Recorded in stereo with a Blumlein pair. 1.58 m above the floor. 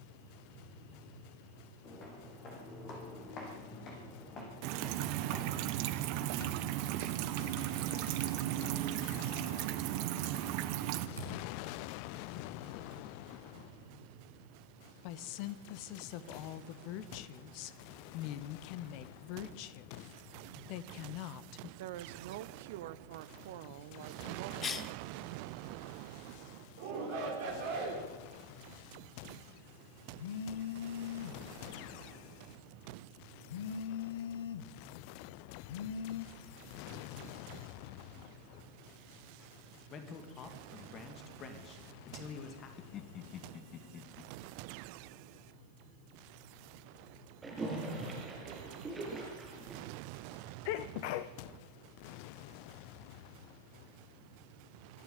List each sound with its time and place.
1.9 s footsteps: 30° left, 5.5 m
4.6 s dripping: 45° right, 1.2 m
11.2 s a thud: 65° right, 5.5 m
15.0 s a woman speaking: 45° left, 1.3 m
21.8 s a woman speaking: 55° right, 1.0 m
24.6 s a cough: 25° left, 1.3 m
26.8 s a shout: 50° right, 6 m
30.2 s a phone buzzing: 60° left, 1.5 m
39.9 s a man speaking: 30° left, 2.5 m
42.8 s laughter: 30° left, 1.7 m
47.4 s a splash: 15° right, 6 m
50.6 s a sneeze: 50° left, 0.8 m